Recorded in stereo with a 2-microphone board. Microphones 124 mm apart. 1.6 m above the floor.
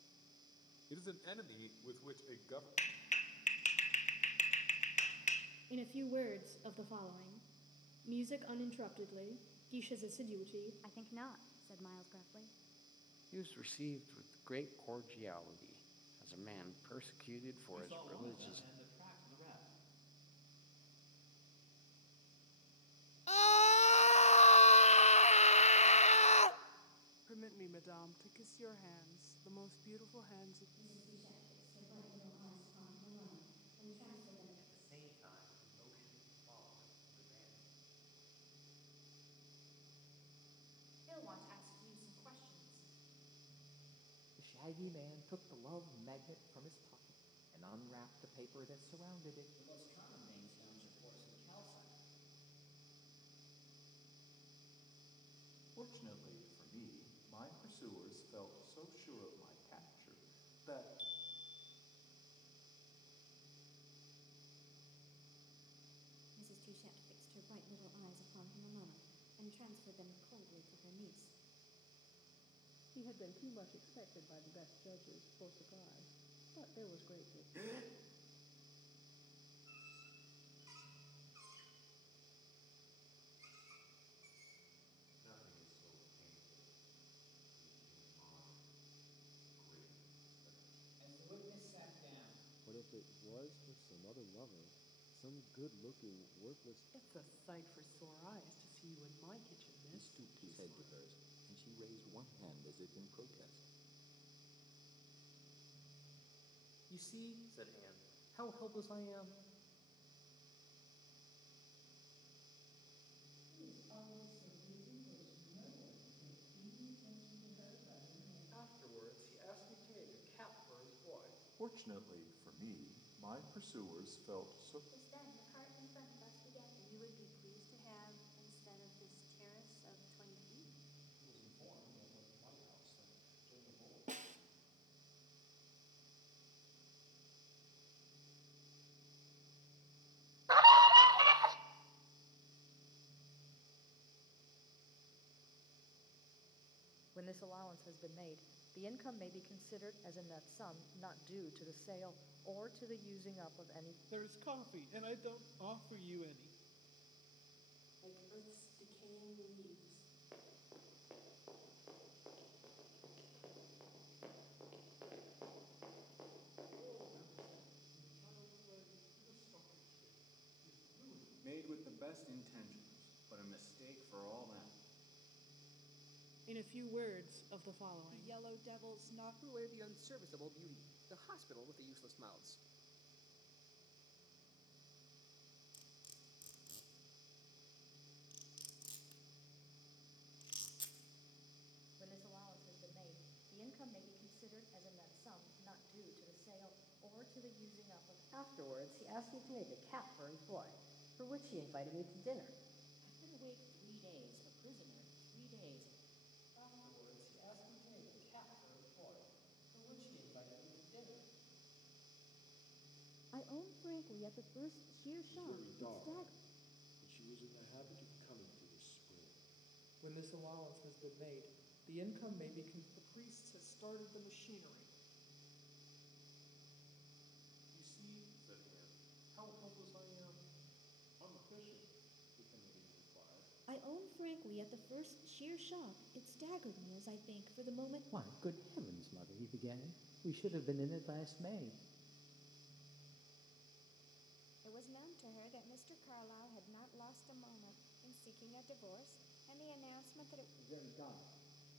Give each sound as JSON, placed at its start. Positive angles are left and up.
{"t": 0.9, "sound": "a man speaking", "side_deg": 35, "distance_m": 0.7}
{"t": 2.8, "sound": "a clap", "side_deg": 75, "distance_m": 1.3}
{"t": 5.7, "sound": "a woman speaking", "side_deg": -75, "distance_m": 0.9}
{"t": 10.8, "sound": "a woman speaking", "side_deg": 10, "distance_m": 0.9}
{"t": 13.3, "sound": "a man speaking", "side_deg": 10, "distance_m": 0.9}
{"t": 17.7, "sound": "a man speaking", "side_deg": -85, "distance_m": 3.5}
{"t": 23.3, "sound": "a scream", "side_deg": 65, "distance_m": 0.6}
{"t": 27.3, "sound": "a woman speaking", "side_deg": 25, "distance_m": 0.7}
{"t": 30.8, "sound": "a woman speaking", "side_deg": -40, "distance_m": 9.0}
{"t": 34.6, "sound": "a man speaking", "side_deg": -15, "distance_m": 8.0}
{"t": 41.1, "sound": "a woman speaking", "side_deg": -15, "distance_m": 7.0}
{"t": 44.4, "sound": "a man speaking", "side_deg": -35, "distance_m": 1.2}
{"t": 49.6, "sound": "a man speaking", "side_deg": 70, "distance_m": 7.0}
{"t": 55.8, "sound": "a man speaking", "side_deg": 30, "distance_m": 3.5}
{"t": 61.0, "sound": "a chime", "side_deg": -15, "distance_m": 3.0}
{"t": 66.4, "sound": "a woman speaking", "side_deg": -60, "distance_m": 1.8}
{"t": 73.0, "sound": "a woman speaking", "side_deg": 35, "distance_m": 1.0}
{"t": 77.5, "sound": "a gasp", "side_deg": -20, "distance_m": 2.5}
{"t": 79.7, "sound": "a squeak", "side_deg": -25, "distance_m": 5.0}
{"t": 85.2, "sound": "a man speaking", "side_deg": 50, "distance_m": 7.0}
{"t": 91.0, "sound": "a man speaking", "side_deg": -60, "distance_m": 9.5}
{"t": 92.7, "sound": "a man speaking", "side_deg": 30, "distance_m": 0.6}
{"t": 96.9, "sound": "a woman speaking", "side_deg": 10, "distance_m": 2.0}
{"t": 99.9, "sound": "a man speaking", "side_deg": -40, "distance_m": 1.4}
{"t": 106.9, "sound": "a man speaking", "side_deg": 30, "distance_m": 1.9}
{"t": 113.5, "sound": "a woman speaking", "side_deg": -45, "distance_m": 8.5}
{"t": 118.5, "sound": "a man speaking", "side_deg": 10, "distance_m": 6.0}
{"t": 121.6, "sound": "a man speaking", "side_deg": -35, "distance_m": 2.0}
{"t": 124.9, "sound": "a woman speaking", "side_deg": 35, "distance_m": 6.0}
{"t": 126.8, "sound": "a woman speaking", "side_deg": 20, "distance_m": 4.0}
{"t": 131.2, "sound": "a man speaking", "side_deg": -45, "distance_m": 8.5}
{"t": 134.1, "sound": "a snare drum", "side_deg": -85, "distance_m": 1.1}
{"t": 140.5, "sound": "a scream", "side_deg": -30, "distance_m": 0.9}
{"t": 147.2, "sound": "a woman speaking", "side_deg": 10, "distance_m": 1.1}
{"t": 154.1, "sound": "a man speaking", "side_deg": -70, "distance_m": 1.0}
{"t": 158.0, "sound": "a woman speaking", "side_deg": 45, "distance_m": 5.5}
{"t": 160.3, "sound": "running footsteps", "side_deg": -5, "distance_m": 7.5}
{"t": 166.7, "sound": "a man speaking", "side_deg": -35, "distance_m": 5.5}
{"t": 171.4, "sound": "a man speaking", "side_deg": -25, "distance_m": 3.0}
{"t": 176.5, "sound": "a woman speaking", "side_deg": -80, "distance_m": 0.8}
{"t": 178.1, "sound": "a woman speaking", "side_deg": -60, "distance_m": 0.9}
{"t": 179.4, "sound": "a man speaking", "side_deg": -30, "distance_m": 0.9}
{"t": 185.7, "sound": "cutlery clinking", "side_deg": 40, "distance_m": 1.9}
{"t": 192.0, "sound": "a woman speaking", "side_deg": -5, "distance_m": 2.5}
{"t": 198.3, "sound": "a man speaking", "side_deg": -15, "distance_m": 1.6}
{"t": 203.0, "sound": "a man speaking", "side_deg": -45, "distance_m": 3.0}
{"t": 206.6, "sound": "a man speaking", "side_deg": 60, "distance_m": 8.5}
{"t": 213.3, "sound": "a woman speaking", "side_deg": 25, "distance_m": 0.7}
{"t": 215.3, "sound": "a man speaking", "side_deg": 75, "distance_m": 3.0}
{"t": 220.0, "sound": "a woman speaking", "side_deg": -85, "distance_m": 2.0}
{"t": 223.0, "sound": "a woman speaking", "side_deg": 65, "distance_m": 2.0}
{"t": 227.7, "sound": "a man speaking", "side_deg": -35, "distance_m": 4.0}
{"t": 231.2, "sound": "a man speaking", "side_deg": -75, "distance_m": 3.0}
{"t": 233.7, "sound": "a woman speaking", "side_deg": -65, "distance_m": 1.4}
{"t": 238.1, "sound": "a man speaking", "side_deg": -30, "distance_m": 0.9}
{"t": 244.6, "sound": "a woman speaking", "side_deg": 50, "distance_m": 1.3}
{"t": 250.6, "sound": "a man speaking", "side_deg": 80, "distance_m": 2.5}